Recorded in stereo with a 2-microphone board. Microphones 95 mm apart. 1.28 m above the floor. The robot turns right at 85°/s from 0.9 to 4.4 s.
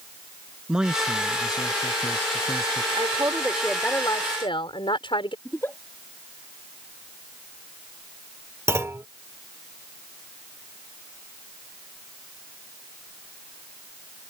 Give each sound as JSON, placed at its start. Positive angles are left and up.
{"t": 0.7, "sound": "a man speaking", "azimuth_deg": -10}
{"t": 2.9, "sound": "a woman speaking", "azimuth_deg": -60}
{"t": 5.5, "sound": "a giggle", "side_deg": 25}
{"t": 8.7, "sound": "a clunk", "side_deg": -30}